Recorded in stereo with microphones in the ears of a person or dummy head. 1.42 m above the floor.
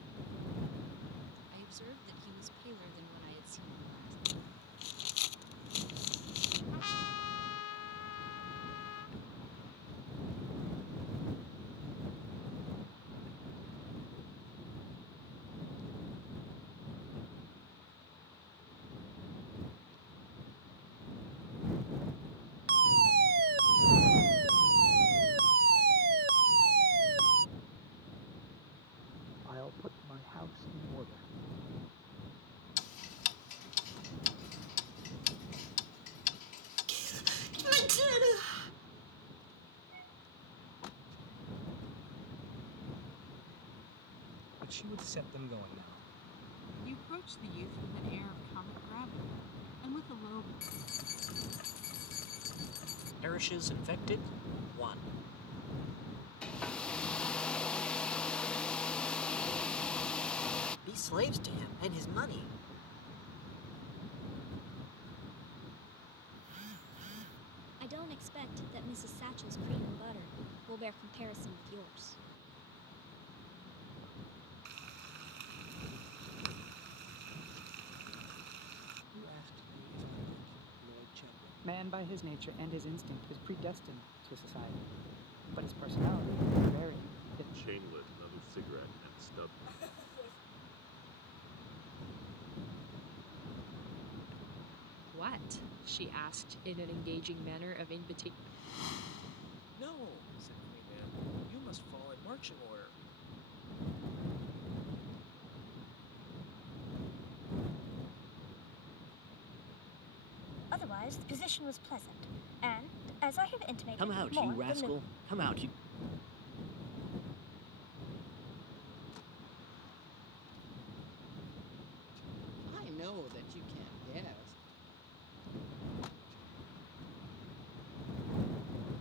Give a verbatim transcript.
I observed that he was paler than when I had seen him last. I'll put my house in order. But she would set them going now. You approached the youth with an air of comic gravity, and with a low... Parishes infected, one. Be slaves to him and his money. I don't expect that Missus Satchel's cream and butter will bear comparison with yours. Who asked me if I loved Lord Chadwick? Man by his nature and his instinct is predestined to society, but his personality is very hidden. Chainlit, another cigarette, and stub. What? She asked in an engaging manner of invitation. No, said Queen Anne. You must fall in marching order. Otherwise, the position was pleasant, and, as I have intimated, come out, more you rascal! Come out, you... I know that you can't guess.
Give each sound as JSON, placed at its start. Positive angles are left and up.
{"t": 1.5, "sound": "a woman speaking", "side_deg": -65}
{"t": 4.2, "sound": "crumpling", "side_deg": 85}
{"t": 6.7, "sound": "a trumpet", "side_deg": 80}
{"t": 22.7, "sound": "a fire alarm", "side_deg": -45}
{"t": 29.4, "sound": "a man speaking", "side_deg": -15}
{"t": 32.8, "sound": "ticking", "side_deg": 45}
{"t": 36.9, "sound": "a sneeze", "side_deg": -75}
{"t": 39.9, "sound": "a flute", "side_deg": -55}
{"t": 44.6, "sound": "a man speaking", "side_deg": -65}
{"t": 46.9, "sound": "a woman speaking", "side_deg": 35}
{"t": 50.6, "sound": "keys jangling", "side_deg": 50}
{"t": 53.2, "sound": "a man speaking", "side_deg": 85}
{"t": 56.4, "sound": "a hair dryer", "side_deg": 5}
{"t": 60.9, "sound": "a man speaking", "side_deg": 90}
{"t": 66.4, "sound": "a phone buzzing", "side_deg": -35}
{"t": 67.8, "sound": "a woman speaking", "side_deg": -35}
{"t": 74.7, "sound": "frying", "side_deg": -60}
{"t": 79.1, "sound": "a man speaking", "side_deg": -65}
{"t": 81.6, "sound": "a man speaking", "side_deg": -25}
{"t": 87.5, "sound": "a man speaking", "side_deg": -90}
{"t": 89.7, "sound": "laughter", "side_deg": 60}
{"t": 95.1, "sound": "a woman speaking", "side_deg": -50}
{"t": 98.4, "sound": "a whoosh", "side_deg": 75}
{"t": 99.8, "sound": "a man speaking", "side_deg": 70}
{"t": 110.7, "sound": "a woman speaking", "side_deg": 45}
{"t": 114.0, "sound": "a man speaking", "side_deg": -40}
{"t": 122.7, "sound": "a woman speaking", "side_deg": -40}